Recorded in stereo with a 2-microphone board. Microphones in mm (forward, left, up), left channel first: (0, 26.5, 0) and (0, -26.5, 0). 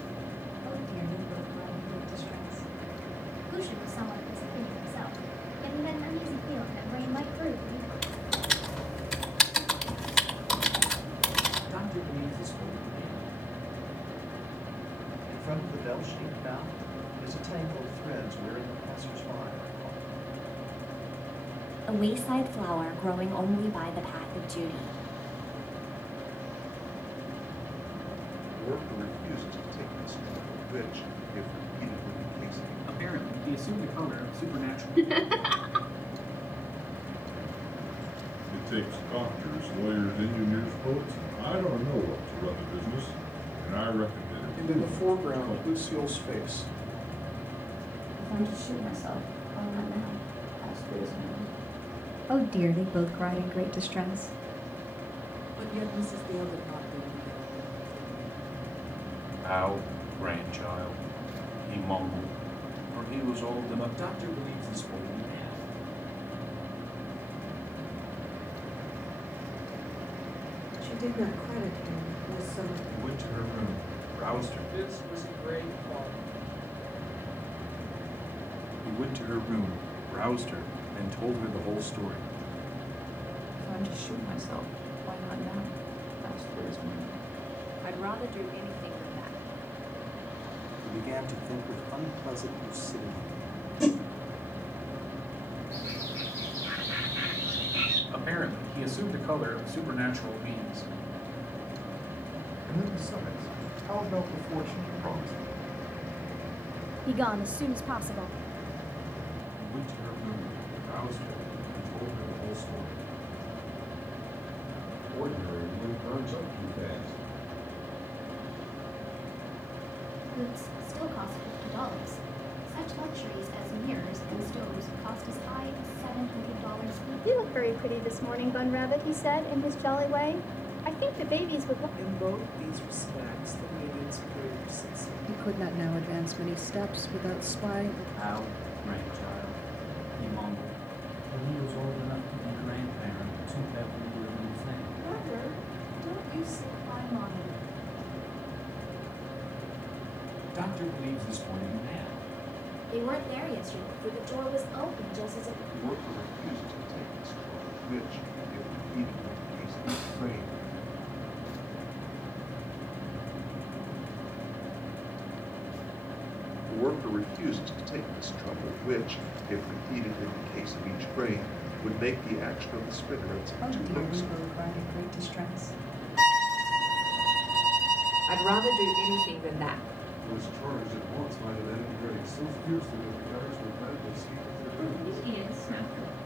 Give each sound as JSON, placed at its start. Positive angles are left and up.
{"t": 0.6, "sound": "a woman speaking", "side_deg": -85, "distance_m": 5.5}
{"t": 3.5, "sound": "a woman speaking", "side_deg": -65, "distance_m": 4.0}
{"t": 8.0, "sound": "typing on a keyboard", "side_deg": 5, "distance_m": 0.9}
{"t": 11.7, "sound": "a man speaking", "side_deg": -75, "distance_m": 2.5}
{"t": 15.3, "sound": "a man speaking", "side_deg": -70, "distance_m": 3.5}
{"t": 21.9, "sound": "a woman speaking", "side_deg": 5, "distance_m": 1.4}
{"t": 28.6, "sound": "a man speaking", "side_deg": -45, "distance_m": 2.5}
{"t": 32.9, "sound": "a man speaking", "side_deg": -70, "distance_m": 3.5}
{"t": 35.0, "sound": "laughter", "side_deg": -15, "distance_m": 1.1}
{"t": 38.5, "sound": "a man speaking", "side_deg": -55, "distance_m": 4.5}
{"t": 44.6, "sound": "a woman speaking", "side_deg": -40, "distance_m": 2.0}
{"t": 48.2, "sound": "a woman speaking", "side_deg": -75, "distance_m": 2.5}
{"t": 52.3, "sound": "a woman speaking", "side_deg": -30, "distance_m": 1.0}
{"t": 55.6, "sound": "a woman speaking", "side_deg": -60, "distance_m": 1.5}
{"t": 59.4, "sound": "a man speaking", "side_deg": -60, "distance_m": 2.5}
{"t": 64.0, "sound": "a man speaking", "side_deg": -70, "distance_m": 3.0}
{"t": 70.8, "sound": "a woman speaking", "side_deg": -60, "distance_m": 1.9}
{"t": 72.9, "sound": "a man speaking", "side_deg": -80, "distance_m": 4.5}
{"t": 74.7, "sound": "a woman speaking", "side_deg": -75, "distance_m": 6.5}
{"t": 78.8, "sound": "a man speaking", "side_deg": -40, "distance_m": 1.3}
{"t": 83.6, "sound": "a woman speaking", "side_deg": -20, "distance_m": 1.8}
{"t": 87.8, "sound": "a woman speaking", "side_deg": -50, "distance_m": 1.1}
{"t": 90.8, "sound": "a man speaking", "side_deg": -50, "distance_m": 1.5}
{"t": 93.8, "sound": "a whoosh", "side_deg": -10, "distance_m": 1.4}
{"t": 95.7, "sound": "a bird", "side_deg": -65, "distance_m": 5.5}
{"t": 98.1, "sound": "a man speaking", "side_deg": -65, "distance_m": 3.0}
{"t": 102.7, "sound": "a man speaking", "side_deg": -40, "distance_m": 1.5}
{"t": 107.1, "sound": "a woman speaking", "side_deg": -25, "distance_m": 0.5}
{"t": 109.6, "sound": "a man speaking", "side_deg": -70, "distance_m": 5.5}
{"t": 115.1, "sound": "a man speaking", "side_deg": -65, "distance_m": 2.5}
{"t": 120.3, "sound": "a woman speaking", "side_deg": -80, "distance_m": 3.5}
{"t": 127.2, "sound": "a woman speaking", "side_deg": 50, "distance_m": 0.7}
{"t": 132.0, "sound": "a woman speaking", "side_deg": -40, "distance_m": 1.6}
{"t": 135.3, "sound": "a woman speaking", "side_deg": -35, "distance_m": 0.7}
{"t": 138.2, "sound": "a man speaking", "side_deg": -50, "distance_m": 4.5}
{"t": 145.0, "sound": "a woman speaking", "side_deg": -80, "distance_m": 6.5}
{"t": 150.5, "sound": "a man speaking", "side_deg": -30, "distance_m": 3.5}
{"t": 152.9, "sound": "a woman speaking", "side_deg": -85, "distance_m": 6.0}
{"t": 155.7, "sound": "a man speaking", "side_deg": -10, "distance_m": 1.7}
{"t": 159.9, "sound": "a snare drum", "side_deg": -25, "distance_m": 3.0}
{"t": 166.7, "sound": "a man speaking", "side_deg": -20, "distance_m": 1.4}
{"t": 173.6, "sound": "a woman speaking", "side_deg": -75, "distance_m": 3.5}
{"t": 176.2, "sound": "a violin", "side_deg": -10, "distance_m": 1.9}
{"t": 178.3, "sound": "a woman speaking", "side_deg": -60, "distance_m": 2.0}
{"t": 180.2, "sound": "a man speaking", "side_deg": -80, "distance_m": 5.0}
{"t": 184.8, "sound": "a woman speaking", "side_deg": -60, "distance_m": 5.5}